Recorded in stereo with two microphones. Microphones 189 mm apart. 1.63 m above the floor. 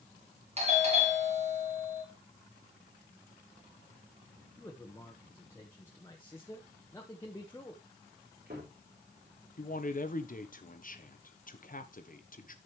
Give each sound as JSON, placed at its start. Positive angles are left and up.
{"t": 0.6, "sound": "a doorbell", "side_deg": -35, "distance_m": 2.5}
{"t": 4.6, "sound": "a man speaking", "side_deg": 15, "distance_m": 1.5}
{"t": 8.2, "sound": "a cupboard door", "side_deg": -55, "distance_m": 5.5}
{"t": 9.6, "sound": "a man speaking", "side_deg": 45, "distance_m": 1.2}